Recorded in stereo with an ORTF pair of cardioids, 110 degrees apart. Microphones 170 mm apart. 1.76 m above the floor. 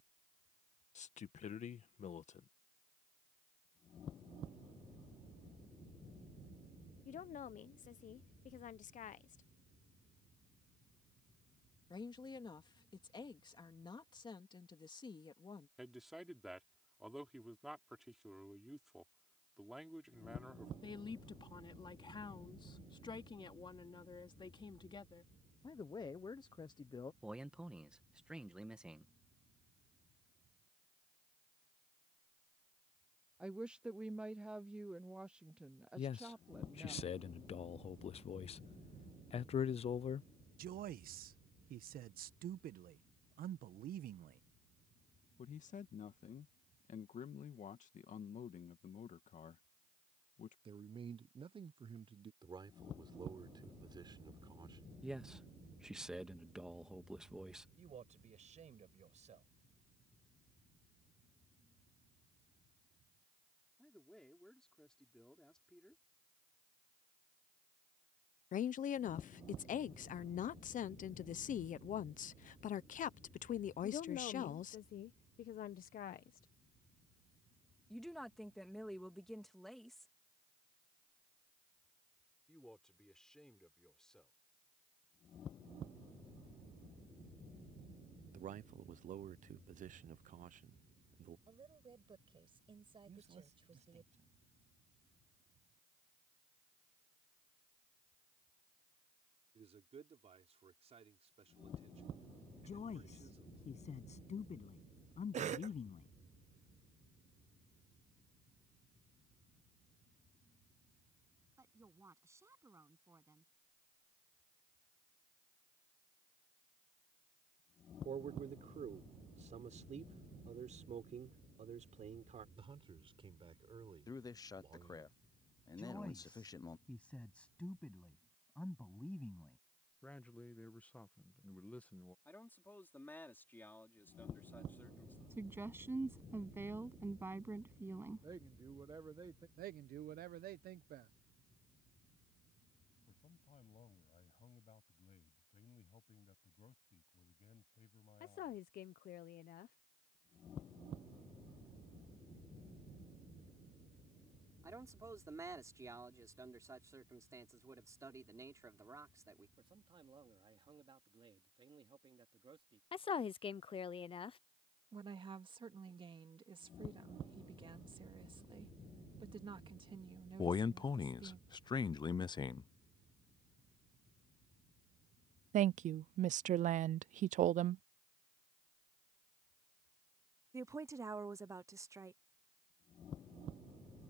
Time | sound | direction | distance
0.9 | a man speaking | 45° left | ?
7.0 | a woman speaking | 50° left | ?
11.9 | a woman speaking | 25° left | ?
15.8 | a man speaking | straight ahead | ?
20.8 | a woman speaking | 30° left | ?
25.6 | a man speaking | 25° left | ?
27.2 | a man speaking | 5° right | ?
33.4 | a woman speaking | 5° right | ?
36.0 | a man speaking | 40° left | ?
40.6 | a man speaking | 60° right | ?
45.4 | a man speaking | 50° left | ?
50.6 | a man speaking | 30° right | ?
52.4 | a man speaking | 25° right | ?
55.0 | a man speaking | 5° right | ?
57.8 | a man speaking | 40° right | ?
63.8 | a man speaking | 5° left | ?
68.5 | a woman speaking | 50° left | ?
73.8 | a woman speaking | 60° left | ?
77.9 | a woman speaking | straight ahead | ?
82.5 | a man speaking | 5° left | ?
88.3 | a man speaking | 50° right | ?
91.5 | a woman speaking | 30° right | ?
93.1 | a man speaking | 40° right | ?
99.5 | a man speaking | 35° right | ?
102.7 | a man speaking | 40° left | ?
105.3 | a cough | 45° right | ?
111.6 | a woman speaking | 15° right | ?
118.0 | a man speaking | 45° right | ?
122.5 | a man speaking | 30° right | ?
124.1 | a man speaking | 25° left | ?
125.8 | a man speaking | 10° left | ?
130.0 | a man speaking | 10° left | ?
132.2 | a man speaking | 10° left | ?
135.3 | a woman speaking | 10° right | ?
138.2 | a man speaking | 25° right | ?
139.6 | a man speaking | 65° right | ?
143.1 | a man speaking | 40° left | ?
148.2 | a woman speaking | 60° left | ?
154.6 | a man speaking | 15° right | ?
159.6 | a man speaking | 30° right | ?
162.9 | a woman speaking | 35° left | ?
164.9 | a woman speaking | 30° right | ?
170.4 | a man speaking | 25° left | ?
175.5 | a woman speaking | 45° right | ?
180.5 | a woman speaking | 15° right | ?